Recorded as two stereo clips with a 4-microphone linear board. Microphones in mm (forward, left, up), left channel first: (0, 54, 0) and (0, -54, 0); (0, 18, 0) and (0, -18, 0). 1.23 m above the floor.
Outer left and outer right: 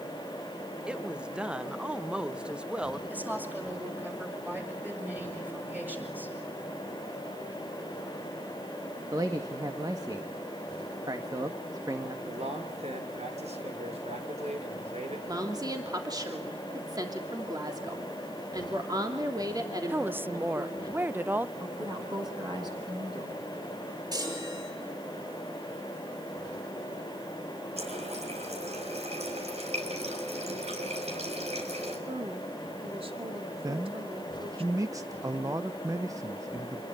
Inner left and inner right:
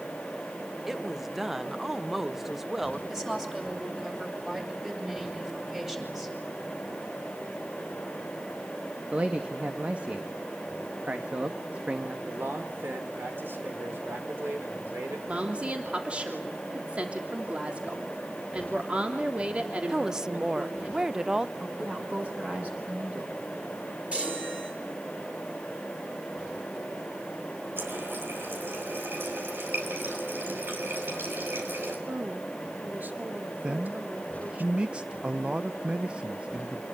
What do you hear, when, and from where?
0.9 s a woman speaking: 10° right (ahead or behind), 0.9 m
3.1 s a woman speaking: 15° right (ahead or behind), 7.5 m
9.1 s a man speaking: 35° right (ahead or behind), 1.7 m
12.2 s a man speaking: 85° right, 5 m
15.3 s a woman speaking: 35° right (ahead or behind), 3 m
19.9 s a woman speaking: 20° right (ahead or behind), 0.6 m
21.6 s a woman speaking: 40° right (ahead or behind), 9.5 m
24.1 s a chime: 35° right (ahead or behind), 9.5 m
27.8 s a running tap: 80° right, 5 m
32.1 s a woman speaking: 60° right (ahead or behind), 2 m
33.6 s a man speaking: 30° right (ahead or behind), 0.6 m